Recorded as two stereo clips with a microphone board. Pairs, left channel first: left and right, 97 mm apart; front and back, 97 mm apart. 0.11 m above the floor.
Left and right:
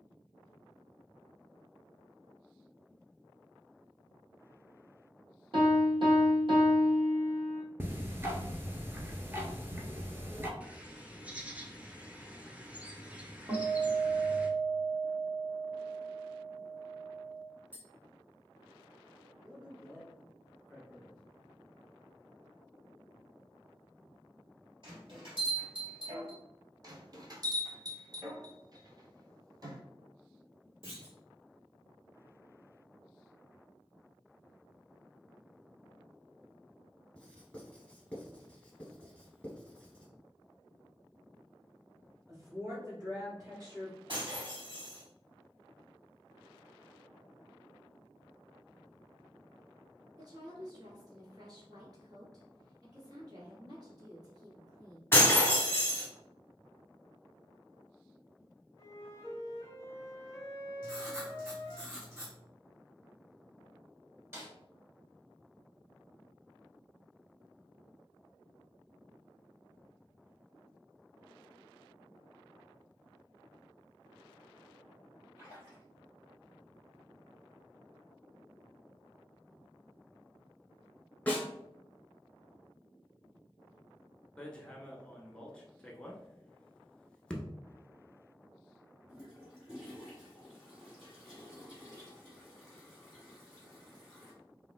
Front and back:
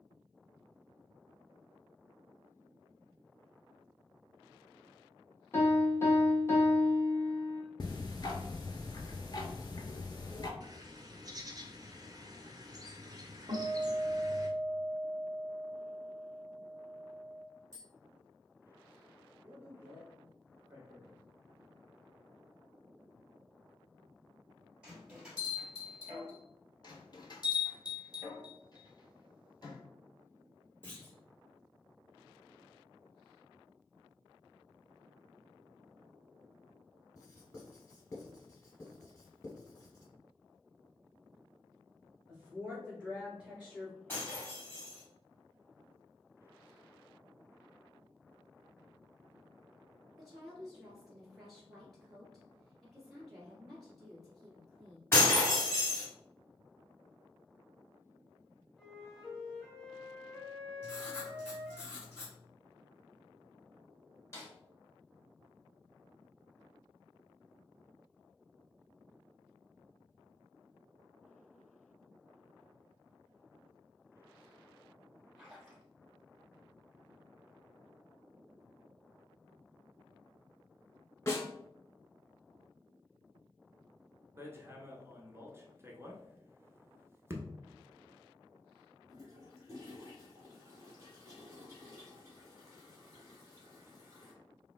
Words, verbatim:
Athwart the drab texture. The child was dressed in a fresh white coat, and Cassandra had much ado to keep him clean. Sledgehammer on mulch. Take one.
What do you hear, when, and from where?
5.5 s a piano: 60° right, 1.0 m
7.8 s ticking: 30° right, 0.6 m
10.6 s a bird: 160° right, 0.5 m
13.5 s a guitar: 145° right, 1.0 m
17.7 s tapping: 150° right, 1.9 m
19.4 s a man speaking: 160° right, 1.1 m
24.8 s a bell: 105° right, 1.9 m
26.8 s a bell: 40° right, 0.6 m
30.8 s a clunk: 70° right, 1.3 m
37.1 s writing: 20° left, 1.0 m
42.3 s a woman speaking: 105° right, 1.9 m
44.1 s breaking glass: 65° right, 1.6 m
50.2 s a woman speaking: 90° right, 1.6 m
55.1 s breaking glass: 40° left, 0.9 m
58.8 s a flute: 85° left, 1.1 m
60.8 s writing: 50° right, 1.9 m
64.3 s a snare drum: 45° right, 1.3 m
75.4 s a splash: 110° right, 1.9 m
81.3 s a snare drum: 30° left, 0.8 m
84.4 s hammering: 155° left, 0.5 m
89.1 s a toilet flushing: 175° left, 1.6 m